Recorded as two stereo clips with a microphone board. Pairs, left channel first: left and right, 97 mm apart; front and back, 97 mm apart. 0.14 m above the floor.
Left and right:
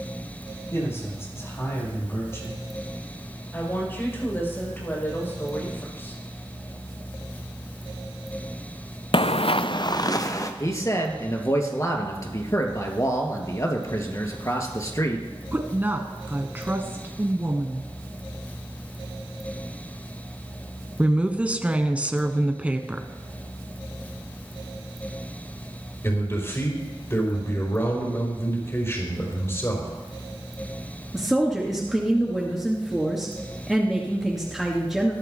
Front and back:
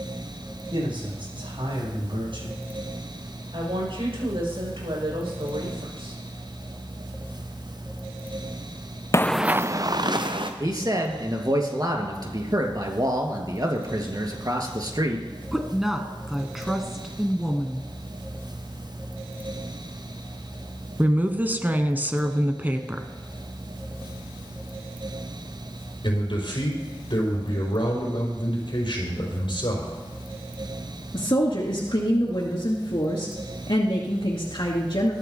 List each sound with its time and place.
0.7 s a man speaking: 150° left, 8 m
3.5 s a woman speaking: 155° left, 7 m
9.1 s footsteps: 60° left, 0.5 m; by 10.5 s 145° left, 1.7 m
10.6 s a man speaking: 140° left, 2.5 m
15.5 s a woman speaking: 100° right, 1.2 m
21.0 s a woman speaking: 145° right, 1.1 m
26.0 s a man speaking: 30° left, 5 m
31.1 s a woman speaking: straight ahead, 2.5 m